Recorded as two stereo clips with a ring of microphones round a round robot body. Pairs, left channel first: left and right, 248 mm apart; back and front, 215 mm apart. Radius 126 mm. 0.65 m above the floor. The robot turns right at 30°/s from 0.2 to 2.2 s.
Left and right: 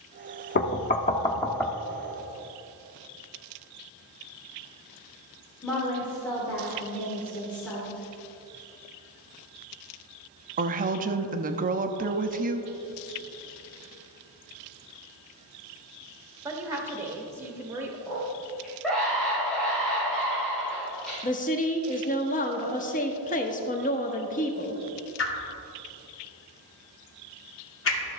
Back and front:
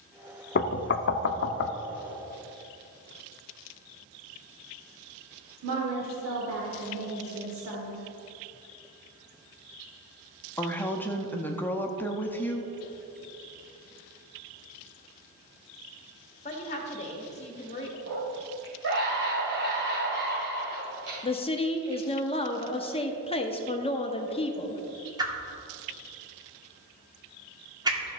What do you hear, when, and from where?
0.6 s knocking: 140° left, 0.7 m; by 1.8 s 175° left, 0.7 m
5.6 s a woman speaking: 5° left, 2 m
10.6 s a woman speaking: 105° right, 0.7 m
16.4 s a woman speaking: 165° right, 1.2 m
18.1 s a scream: straight ahead, 3 m
21.2 s a woman speaking: 130° left, 1.1 m
25.2 s a whoosh: 70° left, 2 m